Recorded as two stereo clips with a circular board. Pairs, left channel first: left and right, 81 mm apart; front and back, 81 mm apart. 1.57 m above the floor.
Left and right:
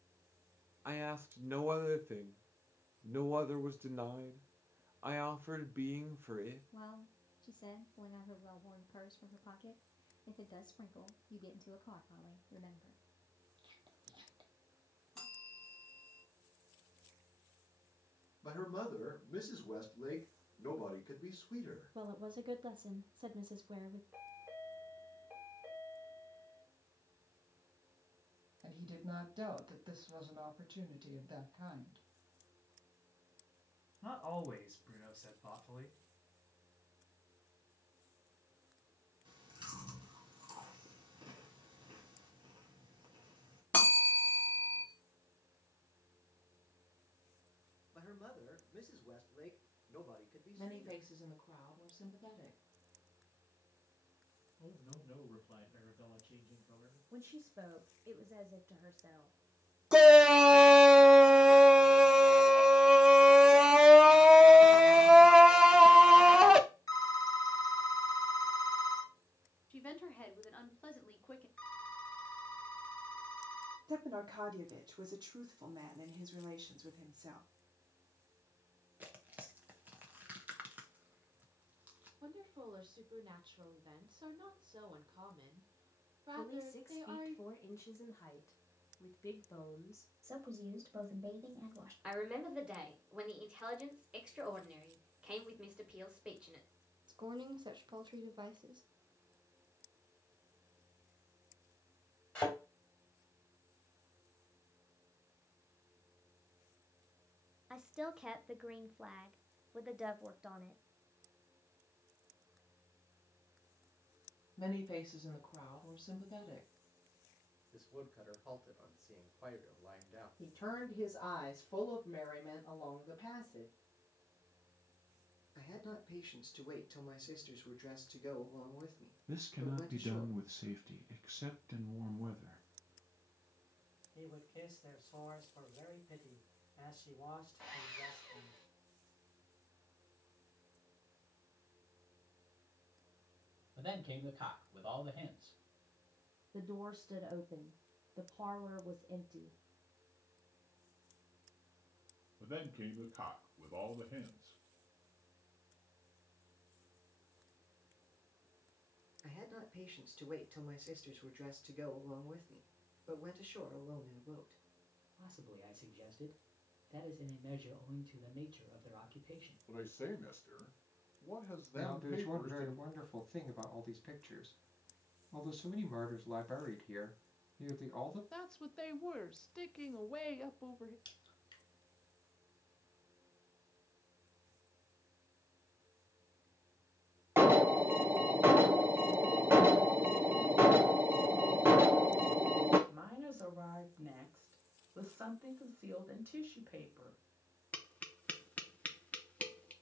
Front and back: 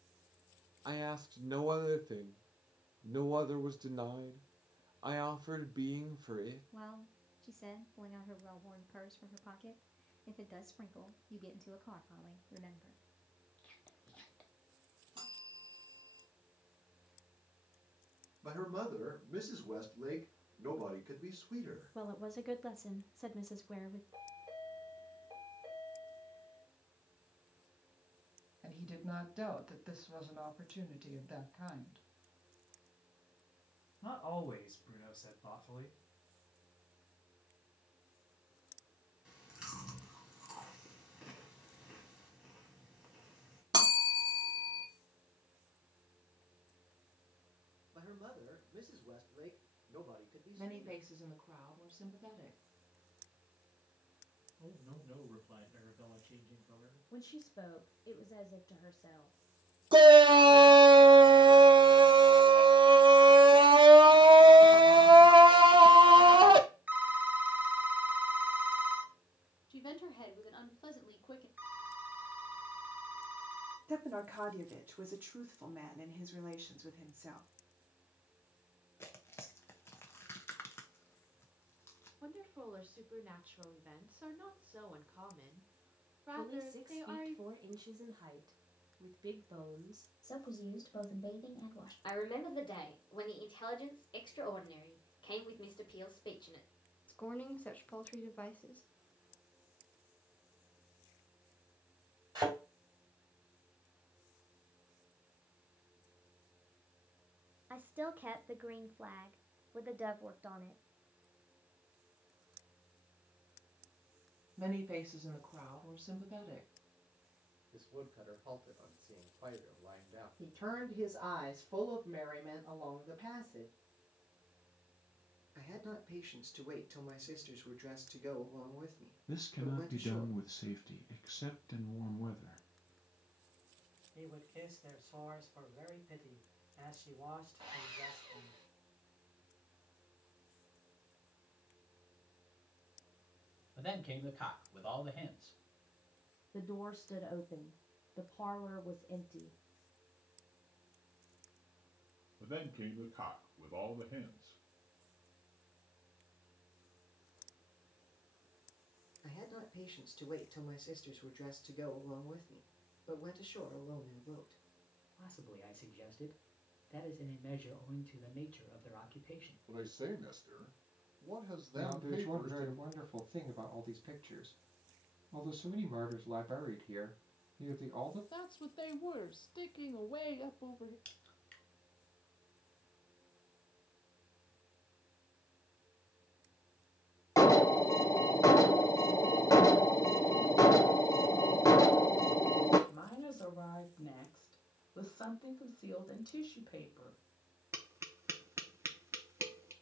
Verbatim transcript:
I asked no other thing, no other was denied. I offered being for it. Well, she said, pulling out her well-worn purse from her pocket. If it does sprinkle, you get into a car, Holly. Remember. But her mother, Missus Westlake, nobody could be sweeter. Well, it was a good lesson, said Missus Ware with... And he did not doubt that this was an opportunity of that kind. Not always, Bruno said thoughtfully. But her mother, Missus Westlake, nobody could be sweeter. Many faces in the crowd were sympathetic. Oh, no, no, replied Arabella, changing color. When she spoke, it was as if to herself. She bent her head with an unpleasantly quick... Stepan Arkadyevitch was a truthful man in his relations with himself. Wonderful or supernatural events are not so uncommon. Rather, only six feet are... four inches in height, with big bones. Soap was used both in bathing and washing. I remember the day when the Intelligence Extraordinary came with Mister Peel's speech in it. Scorning such paltry devices. I still kept the green flag with a dove worked on it. Many faces in the crowd were sympathetic. This woodcutter halted on seeing Fido lying down. He turned his eyes full of merriment along the passage. I had not patience to wait till my sisters were dressed to go along with me. This cannot be done with safety, except in warm weather. He would kiss their sores for very pity, as she washed and dressed them. But then came the cock with all the hens. The door stood open. The parlor was empty. But then came the cock with all the hens. I had not patience to wait till my sisters were dressed to go along with me, but went ashore alone in a boat. Possibly, I suggested. That is in a measure owing to the nature of their occupation. But I say, mister, what has that now, there's one very to... wonderful thing about all these pictures. Although so many martyrs lie buried here, nearly all the... That's what they were, sticking away up over here. Miners arrived next with something concealed in tissue paper.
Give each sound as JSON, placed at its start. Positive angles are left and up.
{"t": 0.8, "sound": "a man speaking", "azimuth_deg": -150, "distance_m": 0.6}
{"t": 6.7, "sound": "a woman speaking", "azimuth_deg": 85, "distance_m": 0.6}
{"t": 13.6, "sound": "whispering", "azimuth_deg": -75, "distance_m": 1.2}
{"t": 15.2, "sound": "a bell", "azimuth_deg": 175, "distance_m": 2.0}
{"t": 18.4, "sound": "a man speaking", "azimuth_deg": 130, "distance_m": 1.8}
{"t": 21.9, "sound": "a woman speaking", "azimuth_deg": -90, "distance_m": 0.8}
{"t": 24.1, "sound": "a chime", "azimuth_deg": -155, "distance_m": 1.1}
{"t": 28.6, "sound": "a woman speaking", "azimuth_deg": -100, "distance_m": 1.4}
{"t": 34.0, "sound": "a man speaking", "azimuth_deg": 5, "distance_m": 1.3}
{"t": 39.2, "sound": "chewing", "azimuth_deg": -95, "distance_m": 1.5}
{"t": 43.7, "sound": "a bell", "azimuth_deg": 160, "distance_m": 0.8}
{"t": 47.9, "sound": "a man speaking", "azimuth_deg": 165, "distance_m": 1.6}
{"t": 50.6, "sound": "a woman speaking", "azimuth_deg": 115, "distance_m": 2.0}
{"t": 54.6, "sound": "a man speaking", "azimuth_deg": 120, "distance_m": 2.5}
{"t": 57.1, "sound": "a woman speaking", "azimuth_deg": -35, "distance_m": 0.6}
{"t": 59.9, "sound": "a shout", "azimuth_deg": -170, "distance_m": 0.7}
{"t": 66.9, "sound": "a phone ringing", "azimuth_deg": 115, "distance_m": 0.6}
{"t": 69.7, "sound": "a woman speaking", "azimuth_deg": 20, "distance_m": 0.8}
{"t": 71.6, "sound": "a phone ringing", "azimuth_deg": 145, "distance_m": 0.9}
{"t": 73.9, "sound": "a woman speaking", "azimuth_deg": -110, "distance_m": 0.9}
{"t": 79.0, "sound": "tearing paper", "azimuth_deg": -35, "distance_m": 0.7}
{"t": 82.2, "sound": "a woman speaking", "azimuth_deg": -110, "distance_m": 1.1}
{"t": 86.4, "sound": "a woman speaking", "azimuth_deg": 145, "distance_m": 1.1}
{"t": 90.2, "sound": "a woman speaking", "azimuth_deg": -35, "distance_m": 1.4}
{"t": 92.0, "sound": "a woman speaking", "azimuth_deg": -10, "distance_m": 1.4}
{"t": 97.1, "sound": "a woman speaking", "azimuth_deg": -70, "distance_m": 0.8}
{"t": 102.3, "sound": "a thud", "azimuth_deg": 160, "distance_m": 2.5}
{"t": 107.7, "sound": "a woman speaking", "azimuth_deg": -155, "distance_m": 0.5}
{"t": 114.6, "sound": "a woman speaking", "azimuth_deg": 110, "distance_m": 2.0}
{"t": 117.7, "sound": "a man speaking", "azimuth_deg": -175, "distance_m": 1.4}
{"t": 120.4, "sound": "a woman speaking", "azimuth_deg": 135, "distance_m": 1.3}
{"t": 125.5, "sound": "a man speaking", "azimuth_deg": 120, "distance_m": 1.8}
{"t": 129.3, "sound": "a man speaking", "azimuth_deg": -35, "distance_m": 0.6}
{"t": 134.2, "sound": "a man speaking", "azimuth_deg": 120, "distance_m": 2.0}
{"t": 137.6, "sound": "sawing", "azimuth_deg": 170, "distance_m": 2.0}
{"t": 143.8, "sound": "a man speaking", "azimuth_deg": -85, "distance_m": 1.5}
{"t": 146.5, "sound": "a woman speaking", "azimuth_deg": -60, "distance_m": 0.6}
{"t": 152.4, "sound": "a man speaking", "azimuth_deg": -145, "distance_m": 0.8}
{"t": 159.2, "sound": "a man speaking", "azimuth_deg": -20, "distance_m": 1.4}
{"t": 165.2, "sound": "a man speaking", "azimuth_deg": -75, "distance_m": 1.5}
{"t": 169.7, "sound": "a man speaking", "azimuth_deg": 150, "distance_m": 0.9}
{"t": 171.8, "sound": "a man speaking", "azimuth_deg": 175, "distance_m": 1.8}
{"t": 178.3, "sound": "a woman speaking", "azimuth_deg": 10, "distance_m": 0.6}
{"t": 181.1, "sound": "a crack", "azimuth_deg": 75, "distance_m": 0.8}
{"t": 187.4, "sound": "an alarm", "azimuth_deg": -35, "distance_m": 0.6}
{"t": 192.9, "sound": "a woman speaking", "azimuth_deg": -25, "distance_m": 1.5}
{"t": 197.7, "sound": "tapping", "azimuth_deg": 150, "distance_m": 0.6}